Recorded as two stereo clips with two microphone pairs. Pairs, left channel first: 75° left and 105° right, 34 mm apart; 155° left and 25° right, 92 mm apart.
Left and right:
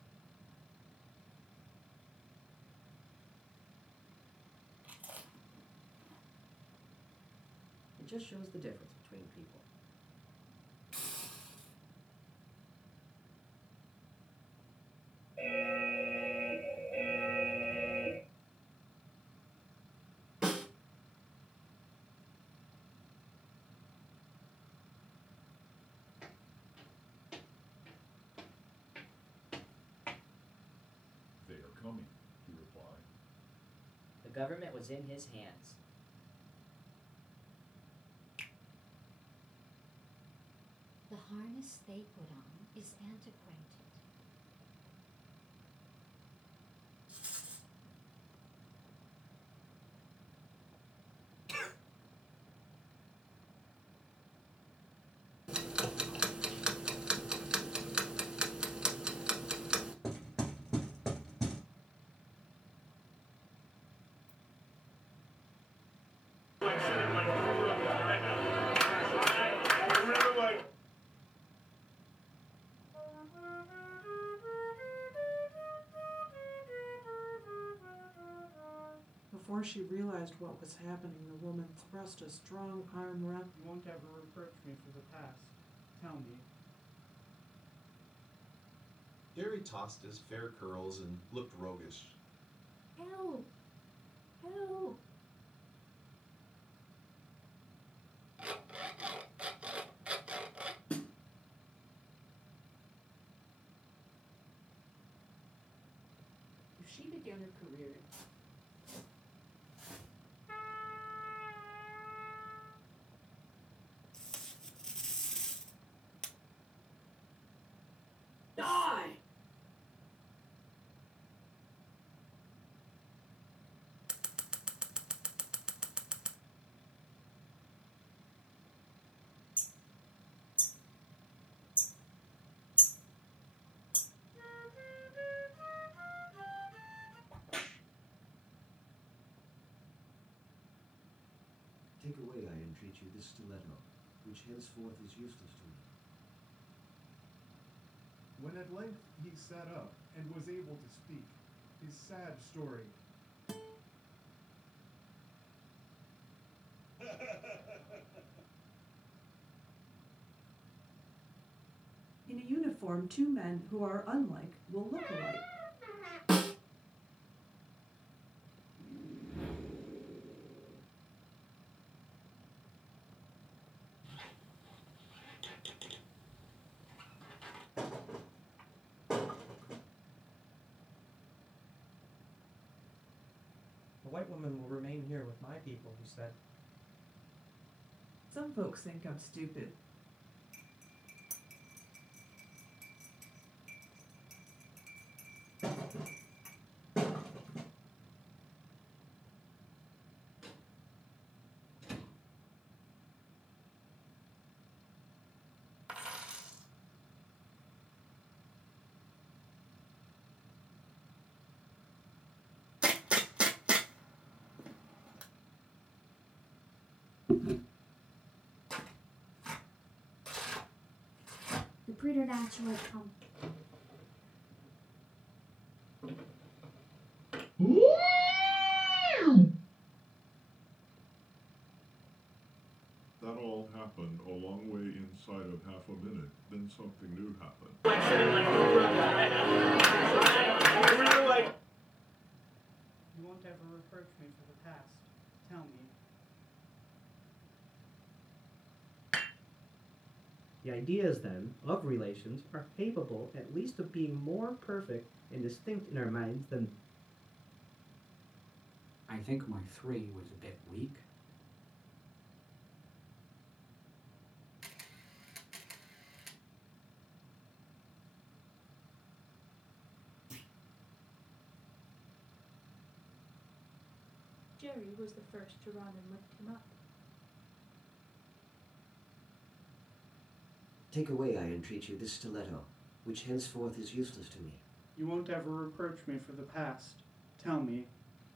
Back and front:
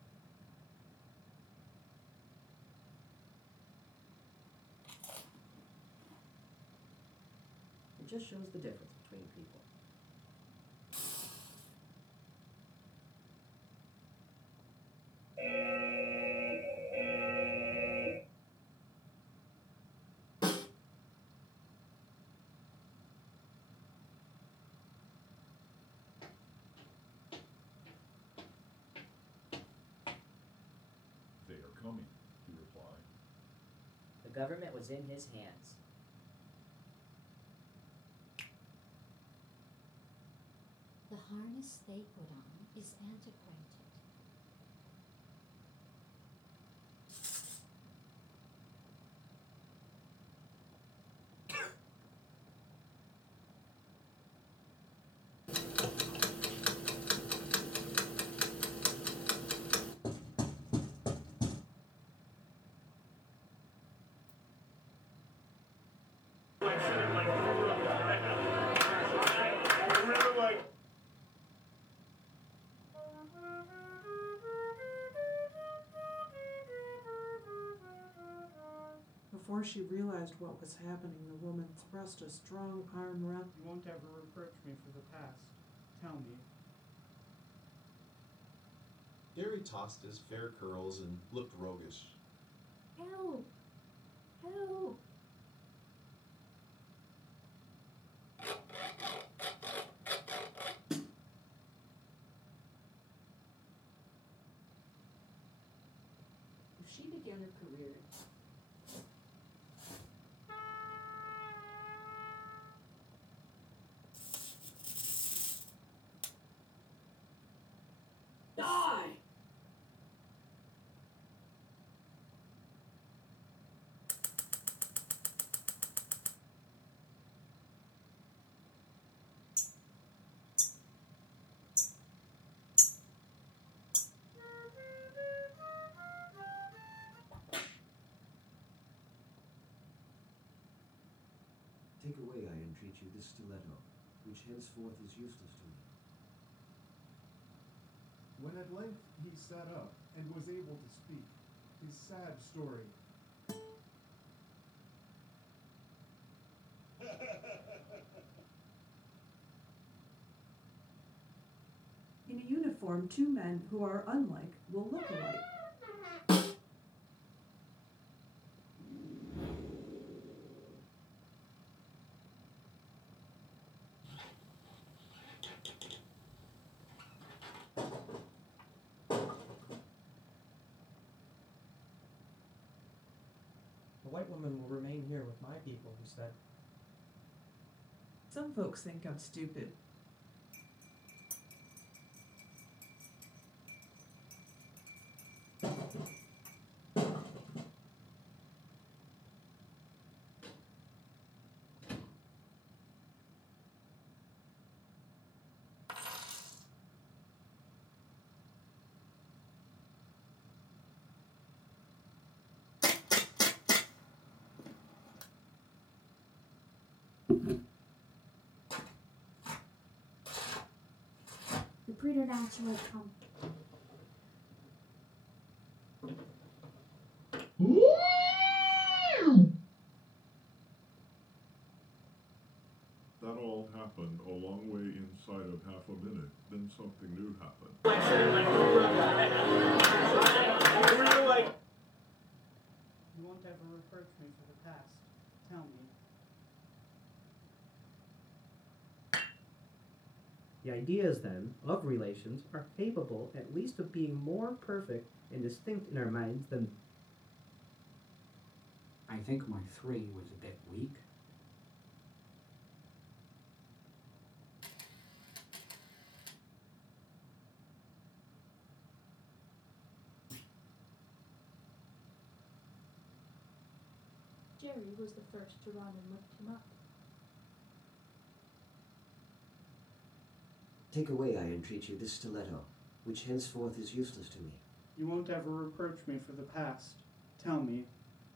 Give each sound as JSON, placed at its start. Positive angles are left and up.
{"t": 4.8, "sound": "chewing", "azimuth_deg": -135, "distance_m": 1.3}
{"t": 8.0, "sound": "a man speaking", "azimuth_deg": -45, "distance_m": 1.2}
{"t": 10.9, "sound": "a hiss", "azimuth_deg": 160, "distance_m": 3.0}
{"t": 15.4, "sound": "an alarm", "azimuth_deg": 15, "distance_m": 1.5}
{"t": 20.4, "sound": "a snare drum", "azimuth_deg": -175, "distance_m": 3.5}
{"t": 26.2, "sound": "footsteps", "azimuth_deg": 180, "distance_m": 2.5}
{"t": 31.4, "sound": "a man speaking", "azimuth_deg": 45, "distance_m": 1.3}
{"t": 34.2, "sound": "a man speaking", "azimuth_deg": 15, "distance_m": 1.4}
{"t": 38.4, "sound": "a finger snap", "azimuth_deg": -95, "distance_m": 1.2}
{"t": 41.1, "sound": "a woman speaking", "azimuth_deg": -170, "distance_m": 3.0}
{"t": 47.1, "sound": "a rattle", "azimuth_deg": -135, "distance_m": 1.3}
{"t": 51.5, "sound": "a cough", "azimuth_deg": -10, "distance_m": 1.1}
{"t": 55.5, "sound": "ticking", "azimuth_deg": -140, "distance_m": 0.8}
{"t": 60.0, "sound": "knocking", "azimuth_deg": 155, "distance_m": 1.9}
{"t": 64.3, "sound": "a ringtone", "azimuth_deg": 155, "distance_m": 2.5}
{"t": 66.6, "sound": "a clap", "azimuth_deg": 15, "distance_m": 1.0}
{"t": 72.9, "sound": "a flute", "azimuth_deg": 30, "distance_m": 1.3}
{"t": 79.3, "sound": "a woman speaking", "azimuth_deg": -160, "distance_m": 1.3}
{"t": 83.5, "sound": "a man speaking", "azimuth_deg": 75, "distance_m": 1.2}
{"t": 89.3, "sound": "a man speaking", "azimuth_deg": 155, "distance_m": 3.0}
{"t": 93.0, "sound": "a woman speaking", "azimuth_deg": 20, "distance_m": 1.1}
{"t": 98.4, "sound": "an alarm clock", "azimuth_deg": -140, "distance_m": 0.6}
{"t": 100.9, "sound": "a snare drum", "azimuth_deg": 60, "distance_m": 0.6}
{"t": 106.8, "sound": "a woman speaking", "azimuth_deg": 165, "distance_m": 3.0}
{"t": 108.1, "sound": "footsteps", "azimuth_deg": 160, "distance_m": 3.0}
{"t": 110.5, "sound": "a trumpet", "azimuth_deg": 125, "distance_m": 1.0}
{"t": 114.1, "sound": "tape being pulled", "azimuth_deg": 145, "distance_m": 0.7}
{"t": 118.6, "sound": "a shout", "azimuth_deg": 170, "distance_m": 2.5}
{"t": 124.1, "sound": "scissors", "azimuth_deg": -150, "distance_m": 0.6}
{"t": 129.6, "sound": "hammering", "azimuth_deg": -95, "distance_m": 0.9}
{"t": 134.3, "sound": "a flute", "azimuth_deg": -40, "distance_m": 0.6}
{"t": 137.3, "sound": "a crack", "azimuth_deg": 145, "distance_m": 0.7}
{"t": 142.0, "sound": "a man speaking", "azimuth_deg": -50, "distance_m": 1.4}
{"t": 148.4, "sound": "a man speaking", "azimuth_deg": 180, "distance_m": 2.5}
{"t": 153.5, "sound": "a guitar", "azimuth_deg": -175, "distance_m": 0.6}
{"t": 157.0, "sound": "laughter", "azimuth_deg": 160, "distance_m": 3.0}
{"t": 162.3, "sound": "a woman speaking", "azimuth_deg": -20, "distance_m": 1.4}
{"t": 164.9, "sound": "a squeak", "azimuth_deg": 145, "distance_m": 1.5}
{"t": 166.3, "sound": "a snare drum", "azimuth_deg": 170, "distance_m": 1.5}
{"t": 168.8, "sound": "a whoosh", "azimuth_deg": 135, "distance_m": 2.0}
{"t": 174.0, "sound": "a squeak", "azimuth_deg": 145, "distance_m": 1.0}
{"t": 177.8, "sound": "a thud", "azimuth_deg": -175, "distance_m": 3.0}
{"t": 184.0, "sound": "a man speaking", "azimuth_deg": 145, "distance_m": 2.5}
{"t": 188.3, "sound": "a woman speaking", "azimuth_deg": -115, "distance_m": 1.5}
{"t": 190.5, "sound": "cutlery clinking", "azimuth_deg": 175, "distance_m": 1.9}
{"t": 195.6, "sound": "a thud", "azimuth_deg": 150, "distance_m": 2.5}
{"t": 200.4, "sound": "a microwave", "azimuth_deg": -175, "distance_m": 1.2}
{"t": 205.9, "sound": "a dropped coin", "azimuth_deg": -55, "distance_m": 1.2}
{"t": 212.8, "sound": "a gunshot", "azimuth_deg": -160, "distance_m": 1.1}
{"t": 217.3, "sound": "chewing", "azimuth_deg": -70, "distance_m": 0.6}
{"t": 218.7, "sound": "tearing paper", "azimuth_deg": 155, "distance_m": 2.5}
{"t": 221.9, "sound": "a woman speaking", "azimuth_deg": -40, "distance_m": 1.8}
{"t": 223.2, "sound": "a drawer", "azimuth_deg": -170, "distance_m": 2.0}
{"t": 227.6, "sound": "a scream", "azimuth_deg": 160, "distance_m": 3.0}
{"t": 233.2, "sound": "a man speaking", "azimuth_deg": -35, "distance_m": 1.2}
{"t": 237.8, "sound": "a clap", "azimuth_deg": -50, "distance_m": 1.0}
{"t": 243.1, "sound": "a man speaking", "azimuth_deg": 145, "distance_m": 1.7}
{"t": 249.1, "sound": "dishes clattering", "azimuth_deg": 135, "distance_m": 1.5}
{"t": 250.6, "sound": "a man speaking", "azimuth_deg": 115, "distance_m": 1.2}
{"t": 259.1, "sound": "a man speaking", "azimuth_deg": 160, "distance_m": 1.4}
{"t": 264.6, "sound": "a camera shutter", "azimuth_deg": 175, "distance_m": 0.8}
{"t": 270.3, "sound": "a clunk", "azimuth_deg": -175, "distance_m": 1.9}
{"t": 274.6, "sound": "a woman speaking", "azimuth_deg": 160, "distance_m": 1.9}
{"t": 280.9, "sound": "a man speaking", "azimuth_deg": 150, "distance_m": 1.6}
{"t": 285.0, "sound": "a man speaking", "azimuth_deg": -175, "distance_m": 1.6}